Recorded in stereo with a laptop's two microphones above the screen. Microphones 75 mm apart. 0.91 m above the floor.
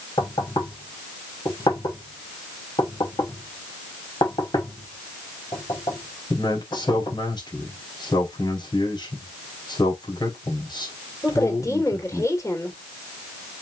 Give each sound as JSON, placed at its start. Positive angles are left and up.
{"t": 0.2, "sound": "knocking", "side_deg": 85, "distance_m": 5.5}
{"t": 6.3, "sound": "a man speaking", "side_deg": 80, "distance_m": 5.0}
{"t": 11.2, "sound": "a woman speaking", "side_deg": 45, "distance_m": 3.5}